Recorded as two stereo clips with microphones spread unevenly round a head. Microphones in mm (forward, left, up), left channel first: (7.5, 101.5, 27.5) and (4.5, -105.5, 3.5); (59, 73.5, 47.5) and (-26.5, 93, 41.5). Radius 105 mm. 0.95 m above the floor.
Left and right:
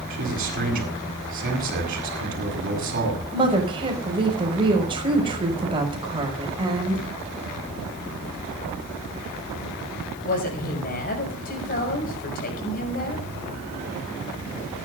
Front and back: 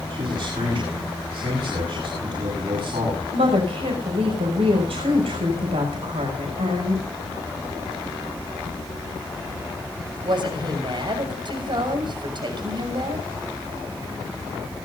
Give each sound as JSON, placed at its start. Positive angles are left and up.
{"t": 0.1, "sound": "a man speaking", "azimuth_deg": -145, "distance_m": 9.0}
{"t": 3.3, "sound": "a woman speaking", "azimuth_deg": -160, "distance_m": 5.5}
{"t": 10.2, "sound": "a woman speaking", "azimuth_deg": 140, "distance_m": 6.0}